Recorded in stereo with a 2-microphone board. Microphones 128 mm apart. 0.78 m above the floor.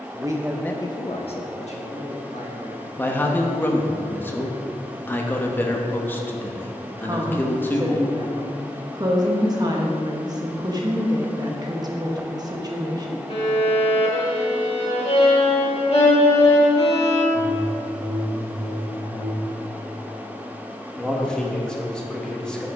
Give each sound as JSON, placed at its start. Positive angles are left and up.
{"t": 0.1, "sound": "a man speaking", "side_deg": -35, "distance_m": 0.6}
{"t": 3.0, "sound": "a man speaking", "side_deg": 15, "distance_m": 0.8}
{"t": 7.0, "sound": "a woman speaking", "side_deg": -30, "distance_m": 1.0}
{"t": 13.3, "sound": "a violin", "side_deg": 50, "distance_m": 1.6}
{"t": 17.3, "sound": "a whoosh", "side_deg": 65, "distance_m": 2.5}
{"t": 21.0, "sound": "a man speaking", "side_deg": 5, "distance_m": 1.1}